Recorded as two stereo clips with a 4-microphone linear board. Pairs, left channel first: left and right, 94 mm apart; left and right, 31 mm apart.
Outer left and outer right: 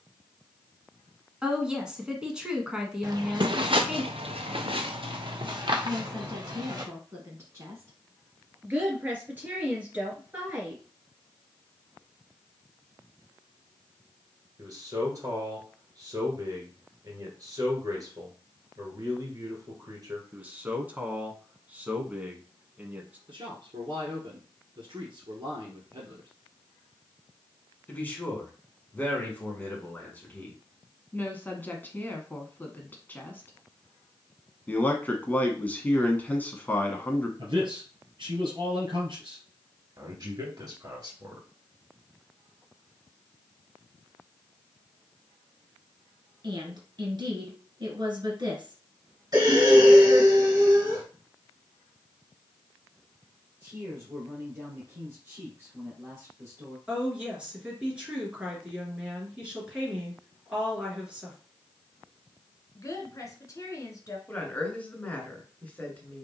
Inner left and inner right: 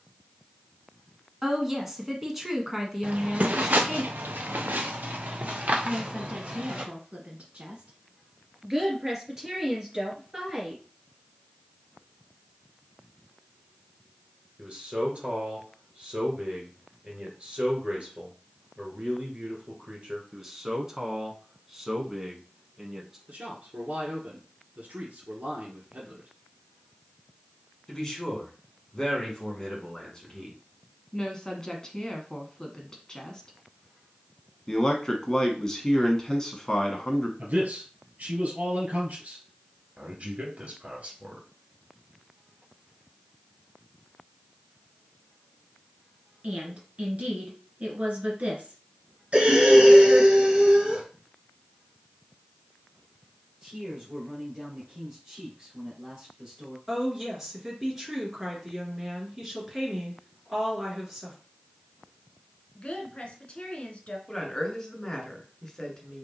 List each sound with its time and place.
1.4 s a woman speaking: 10° right (ahead or behind), 1.2 m
3.0 s footsteps: 40° right (ahead or behind), 1.2 m
5.8 s a woman speaking: 35° right (ahead or behind), 1.4 m
8.6 s a woman speaking: 20° right (ahead or behind), 2.5 m
14.6 s a man speaking: 40° right (ahead or behind), 2.5 m
20.3 s a man speaking: 15° right (ahead or behind), 1.2 m
23.3 s a man speaking: 50° right (ahead or behind), 1.6 m
27.9 s a man speaking: 20° left (ahead or behind), 1.6 m
31.1 s a woman speaking: 20° left (ahead or behind), 1.1 m
34.7 s a man speaking: 20° left (ahead or behind), 1.0 m
37.4 s a man speaking: 50° right (ahead or behind), 2 m
40.0 s a man speaking: 40° right (ahead or behind), 2.0 m
46.4 s a woman speaking: 50° right (ahead or behind), 2 m
49.3 s breathing: 40° right (ahead or behind), 2.5 m
53.6 s a man speaking: 25° right (ahead or behind), 3 m
56.9 s a woman speaking: 10° right (ahead or behind), 2.5 m
62.8 s a woman speaking: 40° left (ahead or behind), 1.3 m
64.3 s a woman speaking: 15° left (ahead or behind), 1.7 m